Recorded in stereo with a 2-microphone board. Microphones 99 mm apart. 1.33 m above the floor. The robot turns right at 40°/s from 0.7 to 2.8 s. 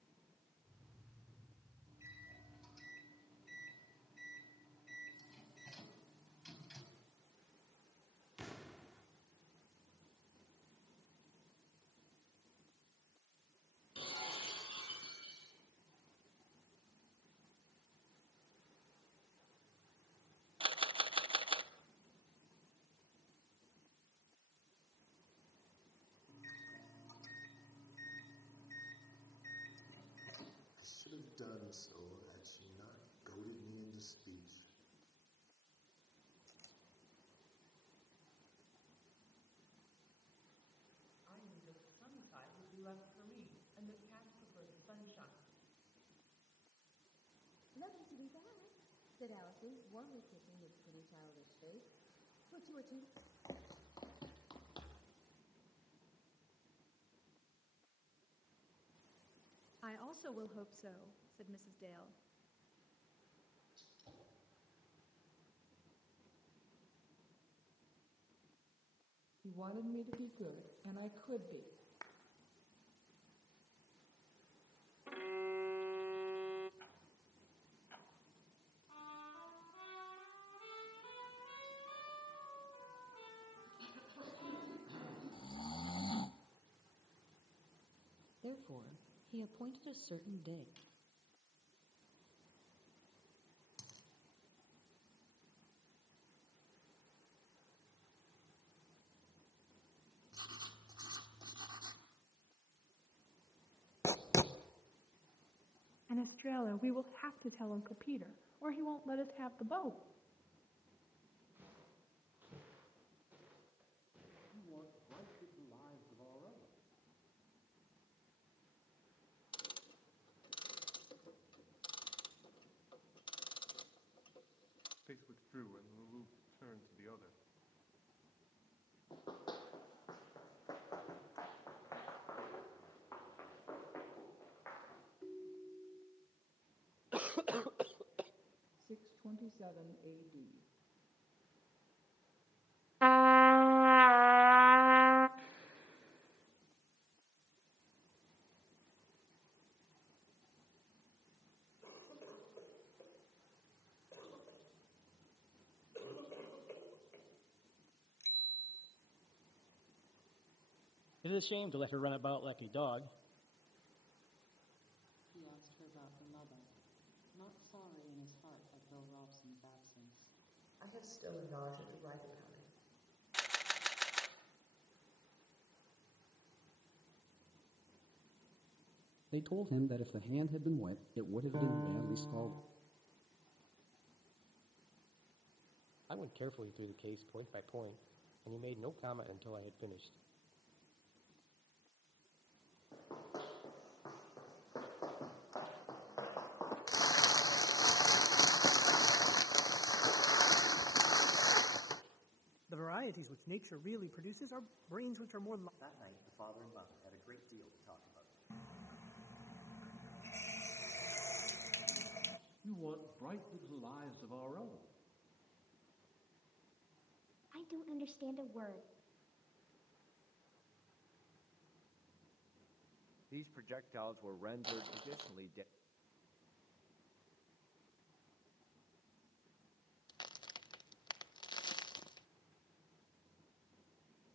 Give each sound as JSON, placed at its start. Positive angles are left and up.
{"t": 1.9, "sound": "a microwave", "azimuth_deg": -35, "distance_m": 6.0}
{"t": 8.4, "sound": "an explosion", "side_deg": -5, "distance_m": 1.0}
{"t": 13.9, "sound": "breaking glass", "side_deg": 80, "distance_m": 9.5}
{"t": 20.6, "sound": "a camera shutter", "side_deg": -70, "distance_m": 0.8}
{"t": 26.3, "sound": "a microwave", "side_deg": 35, "distance_m": 3.0}
{"t": 30.8, "sound": "a man speaking", "side_deg": 50, "distance_m": 4.5}
{"t": 36.5, "sound": "a camera shutter", "side_deg": -35, "distance_m": 3.0}
{"t": 41.3, "sound": "a woman speaking", "side_deg": 15, "distance_m": 5.5}
{"t": 47.8, "sound": "a woman speaking", "side_deg": 45, "distance_m": 1.8}
{"t": 53.2, "sound": "running footsteps", "side_deg": 35, "distance_m": 1.6}
{"t": 59.8, "sound": "a woman speaking", "side_deg": 10, "distance_m": 1.7}
{"t": 63.8, "sound": "a gunshot", "side_deg": -60, "distance_m": 8.0}
{"t": 69.4, "sound": "a woman speaking", "side_deg": -65, "distance_m": 2.5}
{"t": 72.0, "sound": "a clap", "side_deg": 40, "distance_m": 2.0}
{"t": 75.1, "sound": "a violin", "side_deg": -15, "distance_m": 0.6}
{"t": 76.8, "sound": "a rattle", "side_deg": 20, "distance_m": 3.0}
{"t": 78.9, "sound": "a trumpet", "side_deg": 80, "distance_m": 7.5}
{"t": 83.7, "sound": "throat clearing", "side_deg": -60, "distance_m": 9.0}
{"t": 85.3, "sound": "snoring", "side_deg": 65, "distance_m": 0.7}
{"t": 88.4, "sound": "a woman speaking", "side_deg": -75, "distance_m": 1.2}
{"t": 90.8, "sound": "a snare drum", "side_deg": 10, "distance_m": 6.5}
{"t": 93.8, "sound": "a dropped coin", "side_deg": 45, "distance_m": 3.5}
{"t": 100.3, "sound": "writing", "side_deg": -50, "distance_m": 1.8}
{"t": 104.0, "sound": "writing", "side_deg": 35, "distance_m": 0.8}
{"t": 106.1, "sound": "a woman speaking", "side_deg": 20, "distance_m": 1.4}
{"t": 111.5, "sound": "footsteps", "side_deg": -25, "distance_m": 9.0}
{"t": 114.5, "sound": "a man speaking", "side_deg": 30, "distance_m": 3.0}
{"t": 119.5, "sound": "ticking", "side_deg": 60, "distance_m": 1.3}
{"t": 125.1, "sound": "a man speaking", "side_deg": 25, "distance_m": 1.6}
{"t": 129.1, "sound": "running footsteps", "side_deg": 55, "distance_m": 3.0}
{"t": 135.2, "sound": "a ringtone", "side_deg": 5, "distance_m": 1.7}
{"t": 137.1, "sound": "a cough", "side_deg": -15, "distance_m": 0.6}
{"t": 138.8, "sound": "a woman speaking", "side_deg": -50, "distance_m": 1.6}
{"t": 143.0, "sound": "a trumpet", "side_deg": -15, "distance_m": 0.6}
{"t": 145.4, "sound": "an explosion", "side_deg": -15, "distance_m": 8.5}
{"t": 151.8, "sound": "a cough", "side_deg": 30, "distance_m": 5.5}
{"t": 158.2, "sound": "a bicycle bell", "side_deg": 30, "distance_m": 4.0}
{"t": 161.2, "sound": "a man speaking", "side_deg": 65, "distance_m": 0.5}
{"t": 165.3, "sound": "a woman speaking", "side_deg": 65, "distance_m": 2.5}
{"t": 170.8, "sound": "a woman speaking", "side_deg": -40, "distance_m": 6.5}
{"t": 173.3, "sound": "a camera shutter", "side_deg": 5, "distance_m": 1.1}
{"t": 179.3, "sound": "a man speaking", "side_deg": -80, "distance_m": 0.7}
{"t": 181.5, "sound": "a piano", "side_deg": -60, "distance_m": 2.0}
{"t": 186.1, "sound": "a man speaking", "side_deg": -75, "distance_m": 0.6}
{"t": 192.9, "sound": "running footsteps", "side_deg": 45, "distance_m": 5.5}
{"t": 196.9, "sound": "crumpling", "side_deg": 45, "distance_m": 0.8}
{"t": 202.7, "sound": "a man speaking", "side_deg": 30, "distance_m": 0.6}
{"t": 205.8, "sound": "a man speaking", "side_deg": 35, "distance_m": 3.5}
{"t": 208.5, "sound": "a running tap", "side_deg": 30, "distance_m": 0.6}
{"t": 212.6, "sound": "a man speaking", "side_deg": 15, "distance_m": 2.0}
{"t": 217.5, "sound": "a woman speaking", "side_deg": -10, "distance_m": 2.0}
{"t": 223.3, "sound": "a man speaking", "side_deg": -35, "distance_m": 0.7}
{"t": 224.6, "sound": "crumpling", "side_deg": -70, "distance_m": 0.6}
{"t": 230.1, "sound": "a crack", "side_deg": 55, "distance_m": 0.6}